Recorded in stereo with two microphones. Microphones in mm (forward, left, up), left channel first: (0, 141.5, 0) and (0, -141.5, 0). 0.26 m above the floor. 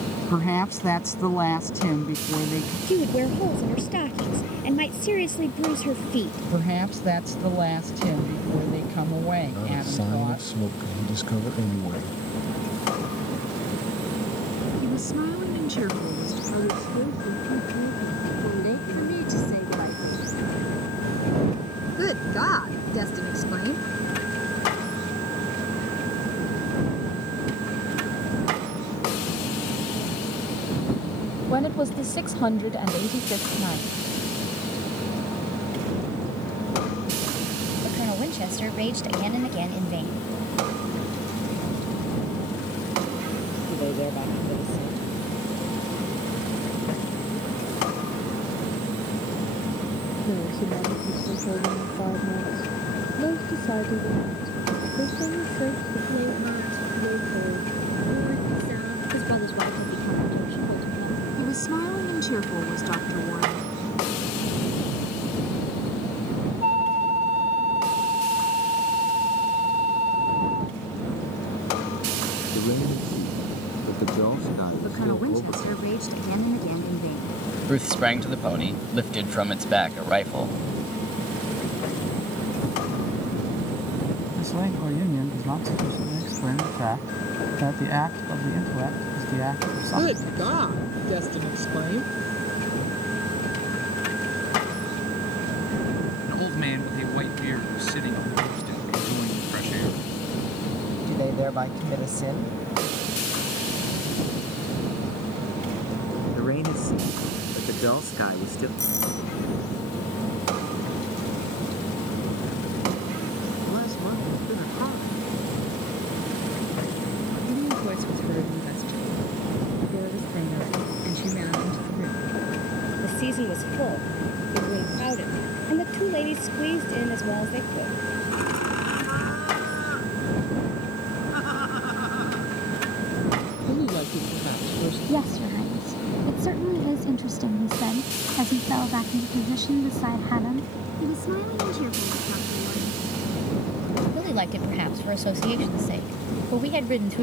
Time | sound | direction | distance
0.3 | a woman speaking | 10° left (ahead or behind) | ?
2.9 | a woman speaking | 30° left (ahead or behind) | ?
6.5 | a woman speaking | 35° right (ahead or behind) | ?
9.5 | a man speaking | 15° left (ahead or behind) | ?
14.8 | a woman speaking | 50° right (ahead or behind) | ?
16.5 | a woman speaking | 60° left (ahead or behind) | ?
18.6 | a woman speaking | 85° left | ?
22.0 | a woman speaking | 10° left (ahead or behind) | ?
31.5 | a woman speaking | 15° left (ahead or behind) | ?
37.8 | a woman speaking | 30° right (ahead or behind) | ?
43.7 | a man speaking | 25° left (ahead or behind) | ?
50.2 | a woman speaking | 15° left (ahead or behind) | ?
56.1 | a woman speaking | 45° right (ahead or behind) | ?
59.1 | a woman speaking | 60° left (ahead or behind) | ?
61.4 | a woman speaking | 15° left (ahead or behind) | ?
66.6 | a flute | 65° left (ahead or behind) | ?
72.5 | a man speaking | 80° left | ?
74.8 | a woman speaking | 65° left (ahead or behind) | ?
77.7 | a man speaking | 5° right (ahead or behind) | ?
84.3 | a man speaking | 10° right (ahead or behind) | ?
90.0 | a woman speaking | 20° right (ahead or behind) | ?
96.3 | a man speaking | 50° left (ahead or behind) | ?
101.1 | a man speaking | 15° right (ahead or behind) | ?
106.4 | a man speaking | 60° left (ahead or behind) | ?
108.8 | a doorbell | 10° left (ahead or behind) | ?
113.7 | a man speaking | 70° left (ahead or behind) | ?
117.5 | a woman speaking | 35° right (ahead or behind) | ?
123.0 | a woman speaking | 25° left (ahead or behind) | ?
128.3 | laughter | 65° left (ahead or behind) | ?
133.7 | a woman speaking | 35° left (ahead or behind) | ?
135.1 | a woman speaking | 15° right (ahead or behind) | ?
141.0 | a woman speaking | 50° right (ahead or behind) | ?
144.2 | a woman speaking | 30° right (ahead or behind) | ?